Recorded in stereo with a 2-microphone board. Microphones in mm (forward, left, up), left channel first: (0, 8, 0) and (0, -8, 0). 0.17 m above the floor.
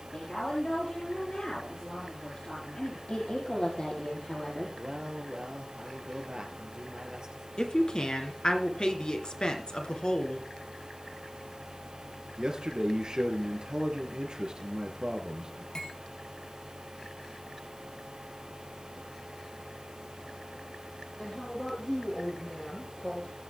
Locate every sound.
0.1 s a woman speaking: 55° left (ahead or behind), 4.5 m
3.1 s a woman speaking: 55° left (ahead or behind), 6.5 m
4.8 s a man speaking: 45° right (ahead or behind), 3 m
7.6 s a woman speaking: 55° left (ahead or behind), 2.5 m
12.4 s a man speaking: 50° right (ahead or behind), 3 m
15.8 s cutlery clinking: 45° left (ahead or behind), 2.5 m
21.2 s a woman speaking: 75° left (ahead or behind), 4 m